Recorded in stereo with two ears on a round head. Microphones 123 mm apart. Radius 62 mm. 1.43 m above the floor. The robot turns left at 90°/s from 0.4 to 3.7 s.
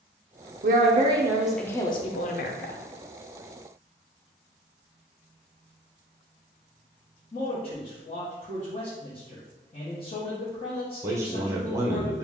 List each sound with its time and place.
0.6 s a woman speaking: 100° right, 0.6 m; by 2.8 s 65° left, 0.6 m
7.3 s a man speaking: 40° left (ahead or behind), 1.0 m
11.0 s a man speaking: 20° right (ahead or behind), 0.8 m